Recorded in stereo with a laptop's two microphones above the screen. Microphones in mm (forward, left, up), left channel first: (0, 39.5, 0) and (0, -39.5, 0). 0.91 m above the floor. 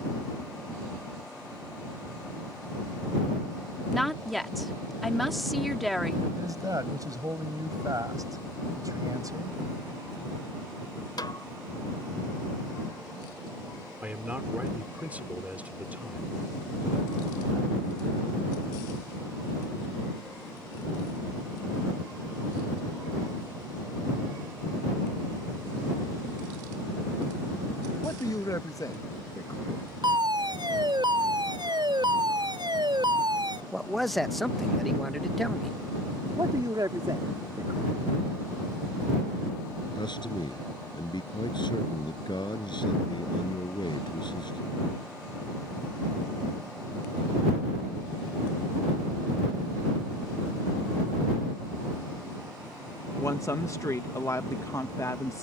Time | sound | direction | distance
3.9 | a woman speaking | centre (ahead or behind) | ?
6.3 | a man speaking | 50° right (ahead or behind) | ?
11.2 | a snare drum | 60° left (ahead or behind) | ?
14.0 | a man speaking | 20° right (ahead or behind) | ?
28.0 | a man speaking | 45° left (ahead or behind) | ?
30.0 | a fire alarm | 70° right (ahead or behind) | ?
33.7 | a man speaking | centre (ahead or behind) | ?
36.4 | a man speaking | 55° right (ahead or behind) | ?
39.9 | a man speaking | 75° left (ahead or behind) | ?
53.2 | a woman speaking | 40° left (ahead or behind) | ?